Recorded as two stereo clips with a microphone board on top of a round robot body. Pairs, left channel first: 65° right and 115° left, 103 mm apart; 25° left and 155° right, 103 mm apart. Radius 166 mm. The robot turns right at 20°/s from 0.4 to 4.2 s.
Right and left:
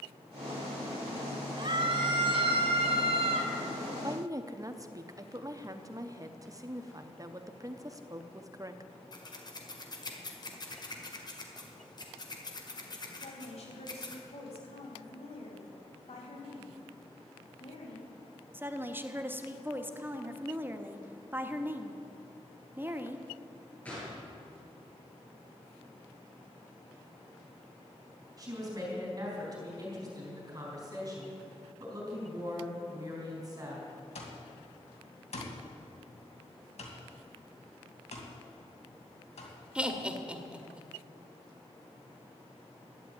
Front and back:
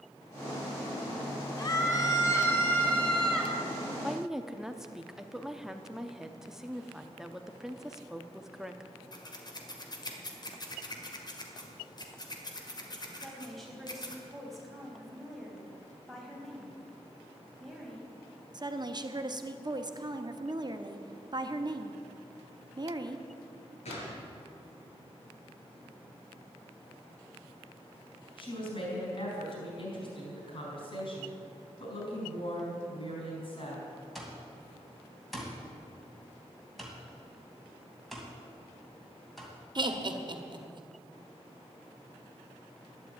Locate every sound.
1.6 s a scream: 75° left, 2.5 m; by 3.5 s 110° left, 2.5 m
4.0 s a woman speaking: 120° left, 1.0 m
9.1 s scissors: 20° right, 1.9 m
13.2 s a woman speaking: 65° right, 3.5 m
18.5 s a woman speaking: 175° left, 1.3 m
23.9 s a gunshot: 10° left, 5.5 m
28.4 s a woman speaking: 55° left, 4.5 m
34.1 s an alarm clock: 65° right, 2.5 m
39.8 s laughter: 170° right, 1.7 m